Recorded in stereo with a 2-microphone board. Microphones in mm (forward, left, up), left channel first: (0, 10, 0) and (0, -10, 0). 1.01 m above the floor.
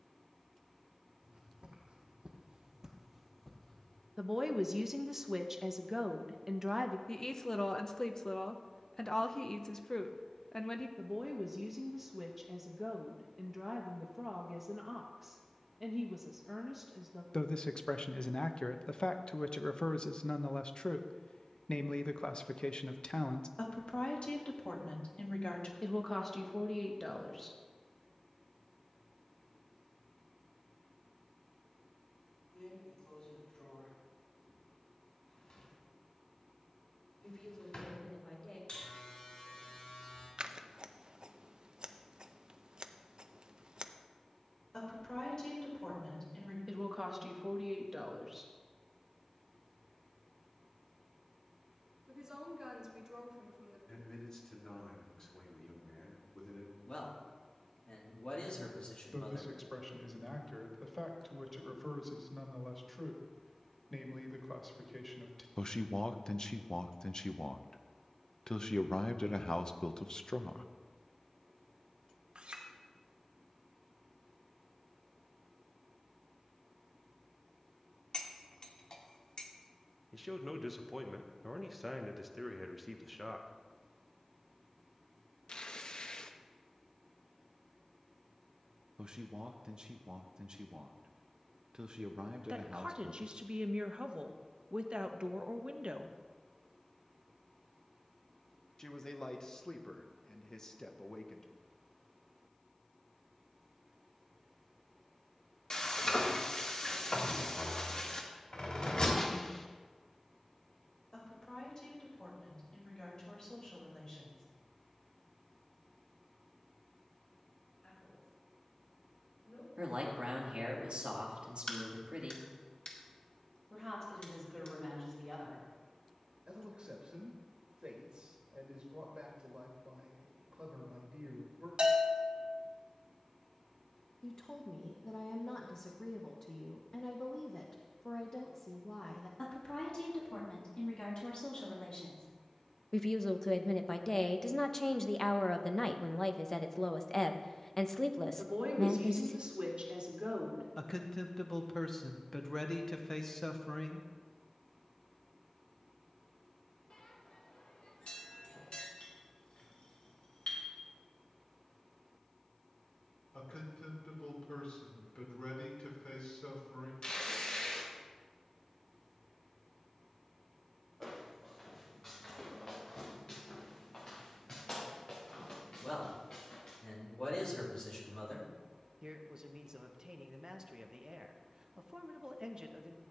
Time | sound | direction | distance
1.2 | footsteps | 70° right (ahead or behind) | 3 m
4.2 | a woman speaking | 20° right (ahead or behind) | 0.8 m
7.1 | a woman speaking | 25° left (ahead or behind) | 0.7 m
11.0 | a woman speaking | 5° right (ahead or behind) | 0.9 m
17.3 | a man speaking | 50° left (ahead or behind) | 0.7 m
23.6 | a woman speaking | 75° left (ahead or behind) | 1.7 m
25.8 | a woman speaking | 15° left (ahead or behind) | 1.1 m
32.5 | a drawer | 55° left (ahead or behind) | 3 m
37.2 | a woman speaking | 45° left (ahead or behind) | 3 m
38.7 | a buzzer | 60° left (ahead or behind) | 4 m
40.4 | scissors | 55° right (ahead or behind) | 0.6 m
44.7 | a woman speaking | 35° left (ahead or behind) | 5 m
46.7 | a woman speaking | 15° right (ahead or behind) | 1.4 m
52.1 | a woman speaking | 35° right (ahead or behind) | 3 m
53.9 | a man speaking | 35° left (ahead or behind) | 2.5 m
56.9 | a man speaking | 70° left (ahead or behind) | 2.5 m
59.1 | a man speaking | 5° left (ahead or behind) | 1.4 m
65.6 | a man speaking | 35° left (ahead or behind) | 0.6 m
72.3 | a clink | 75° right (ahead or behind) | 1.3 m
78.1 | cutlery clinking | 40° left (ahead or behind) | 1.1 m
80.1 | a man speaking | 5° right (ahead or behind) | 1.0 m
85.5 | tearing paper | 50° left (ahead or behind) | 0.6 m
89.0 | a man speaking | 55° right (ahead or behind) | 0.8 m
92.5 | a woman speaking | 60° right (ahead or behind) | 0.9 m
98.8 | a man speaking | 30° left (ahead or behind) | 1.0 m
105.7 | frying | 40° left (ahead or behind) | 1.4 m
107.2 | a rattle | 50° left (ahead or behind) | 3 m
109.2 | a snare drum | 25° left (ahead or behind) | 1.2 m
111.1 | a woman speaking | 35° left (ahead or behind) | 5 m
117.8 | a woman speaking | 65° left (ahead or behind) | 5 m
119.8 | a man speaking | 75° right (ahead or behind) | 2 m
121.7 | a crack | 55° left (ahead or behind) | 1.9 m
123.7 | a woman speaking | 15° left (ahead or behind) | 5.5 m
126.5 | a man speaking | 60° right (ahead or behind) | 1.5 m
131.8 | a bell | 65° right (ahead or behind) | 2.5 m
134.2 | a woman speaking | 40° left (ahead or behind) | 1.0 m
139.4 | a woman speaking | 50° left (ahead or behind) | 2 m
142.9 | a woman speaking | 20° left (ahead or behind) | 0.8 m
148.4 | a woman speaking | 75° right (ahead or behind) | 2.5 m
150.8 | a man speaking | 20° left (ahead or behind) | 0.8 m
156.9 | a bell | 60° left (ahead or behind) | 1.5 m
159.0 | a clink | 85° left | 3 m
163.3 | a man speaking | 75° left (ahead or behind) | 3 m
167.0 | tearing paper | 60° left (ahead or behind) | 2 m
171.0 | footsteps | 20° left (ahead or behind) | 5.5 m
175.8 | a man speaking | 50° left (ahead or behind) | 4 m
179.0 | a man speaking | 40° right (ahead or behind) | 1.0 m